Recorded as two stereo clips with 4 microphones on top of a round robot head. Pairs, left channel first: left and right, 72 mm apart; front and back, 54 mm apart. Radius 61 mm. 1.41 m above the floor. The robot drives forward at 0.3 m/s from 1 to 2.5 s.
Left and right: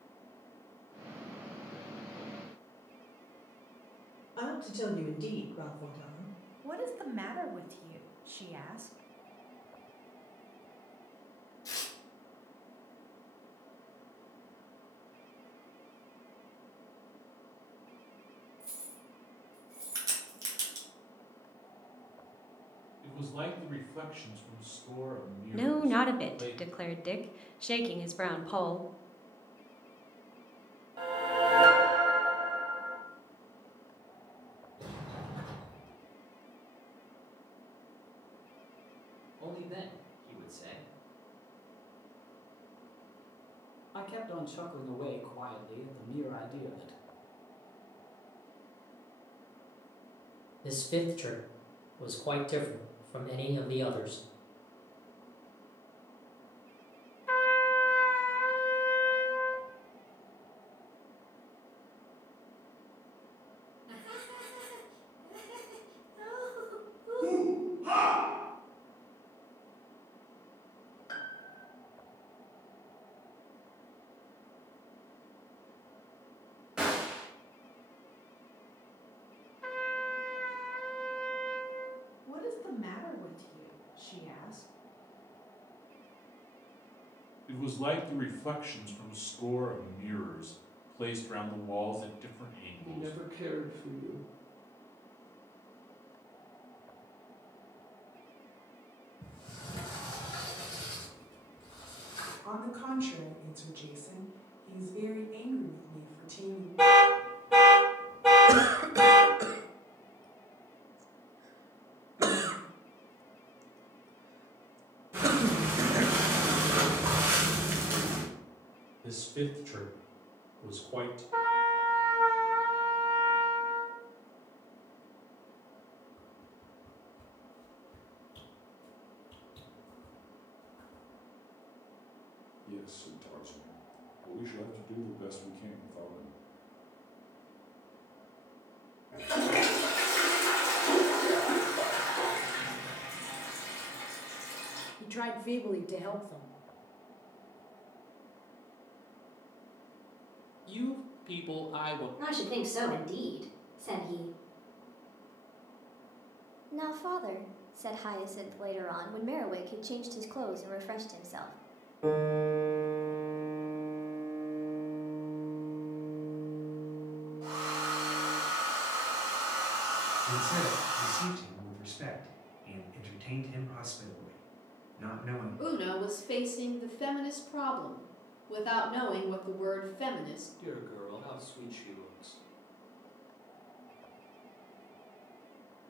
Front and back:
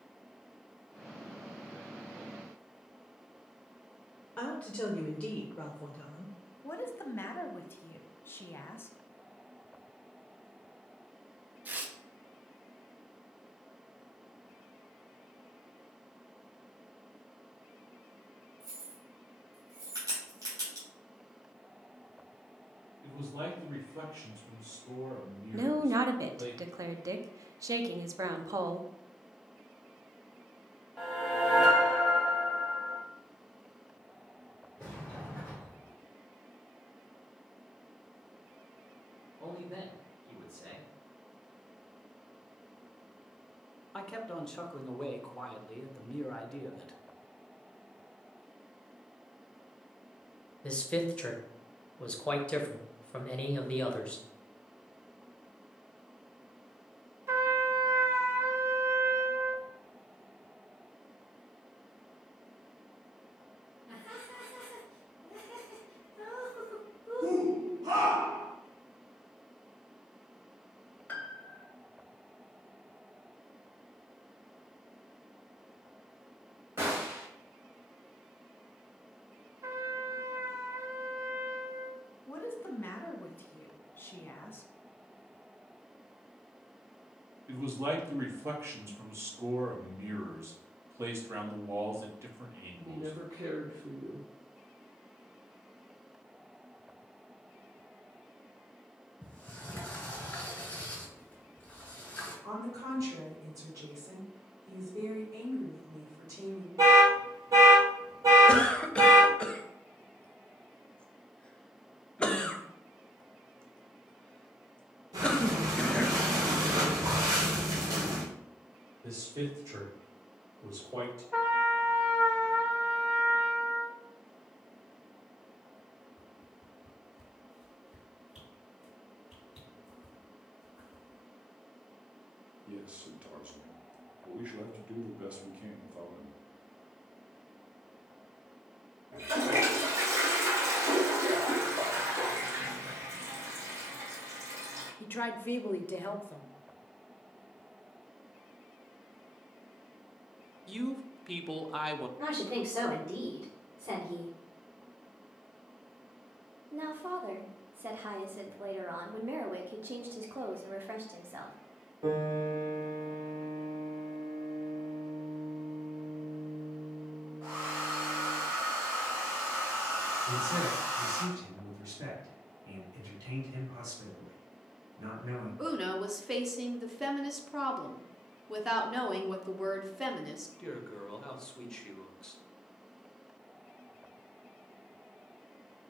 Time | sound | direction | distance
4.4 | a woman speaking | 65° left | 0.7 m
6.6 | a woman speaking | 35° right | 0.5 m
11.7 | tearing paper | 125° left | 0.5 m
18.6 | keys jangling | 170° right | 1.2 m
19.9 | a crack | 130° right | 1.2 m
23.0 | a man speaking | 150° right | 1.9 m
25.5 | a woman speaking | 165° left | 0.5 m
31.0 | a whoosh | 95° right | 0.9 m
34.8 | a sliding door | 85° right | 1.5 m
39.4 | a man speaking | 125° right | 1.4 m
43.9 | a man speaking | 80° left | 0.8 m
50.6 | a man speaking | 70° left | 0.9 m
57.3 | a trumpet | 150° left | 0.6 m
63.9 | laughter | 100° right | 1.8 m
67.2 | a shout | 160° right | 1.6 m
71.1 | a piano | 55° left | 0.8 m
76.8 | a gunshot | 160° right | 0.7 m
79.6 | a trumpet | 170° left | 0.6 m
82.3 | a woman speaking | 50° left | 1.1 m
87.5 | a man speaking | 140° left | 1.2 m
92.8 | a woman speaking | 130° right | 0.6 m
99.2 | a sliding door | 60° left | 1.8 m
102.4 | a woman speaking | 145° right | 2 m
106.8 | an alarm | 170° right | 1.6 m
108.5 | a cough | 70° right | 0.6 m
115.1 | breathing | 150° right | 1.1 m
119.0 | a man speaking | 140° right | 2 m
121.3 | a trumpet | 105° right | 0.5 m
126.2 | a whoosh | 95° left | 1.9 m
132.7 | a man speaking | 110° left | 1.1 m
139.1 | a toilet flushing | 140° left | 1.3 m
145.0 | a woman speaking | 40° left | 0.5 m
150.7 | a man speaking | 90° left | 0.6 m
152.2 | a woman speaking | 145° right | 2.0 m
156.7 | a woman speaking | 130° right | 0.6 m
162.0 | a piano | 150° right | 0.8 m
167.4 | a hair dryer | 115° right | 1.5 m
170.2 | a man speaking | 165° right | 1.6 m
175.6 | a woman speaking | 95° left | 0.6 m
180.6 | a man speaking | 75° left | 1.0 m